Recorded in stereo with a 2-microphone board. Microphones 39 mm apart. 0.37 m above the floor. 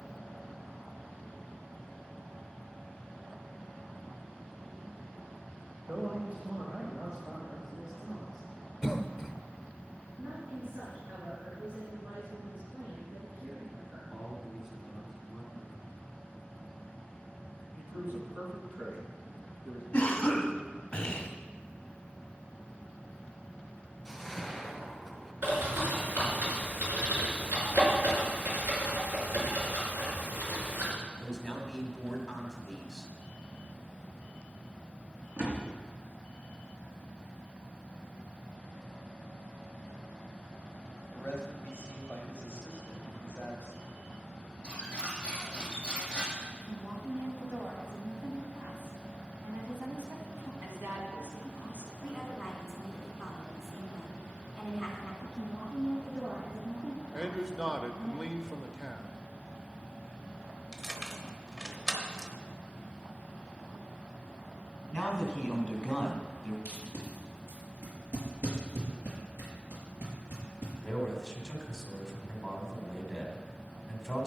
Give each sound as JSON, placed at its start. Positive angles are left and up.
{"t": 5.9, "sound": "a man speaking", "side_deg": -50, "distance_m": 1.8}
{"t": 8.8, "sound": "a cough", "side_deg": 0, "distance_m": 1.0}
{"t": 10.2, "sound": "a woman speaking", "side_deg": -50, "distance_m": 4.5}
{"t": 14.1, "sound": "a man speaking", "side_deg": -5, "distance_m": 3.0}
{"t": 17.8, "sound": "a man speaking", "side_deg": -50, "distance_m": 3.5}
{"t": 19.9, "sound": "a cough", "side_deg": 30, "distance_m": 1.7}
{"t": 24.1, "sound": "a whoosh", "side_deg": -10, "distance_m": 2.0}
{"t": 25.4, "sound": "a bird", "side_deg": -70, "distance_m": 4.5}
{"t": 31.2, "sound": "a man speaking", "side_deg": 0, "distance_m": 2.5}
{"t": 35.4, "sound": "a door slam", "side_deg": -40, "distance_m": 2.5}
{"t": 41.1, "sound": "a man speaking", "side_deg": 20, "distance_m": 1.7}
{"t": 44.6, "sound": "a squeak", "side_deg": 25, "distance_m": 4.5}
{"t": 46.5, "sound": "a woman speaking", "side_deg": -55, "distance_m": 2.5}
{"t": 50.6, "sound": "a woman speaking", "side_deg": -60, "distance_m": 3.0}
{"t": 52.0, "sound": "a woman speaking", "side_deg": 0, "distance_m": 3.0}
{"t": 55.2, "sound": "a woman speaking", "side_deg": 25, "distance_m": 3.0}
{"t": 57.1, "sound": "a man speaking", "side_deg": -15, "distance_m": 0.8}
{"t": 60.7, "sound": "keys jangling", "side_deg": -10, "distance_m": 1.2}
{"t": 64.9, "sound": "a man speaking", "side_deg": 20, "distance_m": 3.0}
{"t": 66.7, "sound": "tape being pulled", "side_deg": -80, "distance_m": 5.5}
{"t": 70.8, "sound": "a man speaking", "side_deg": 5, "distance_m": 2.5}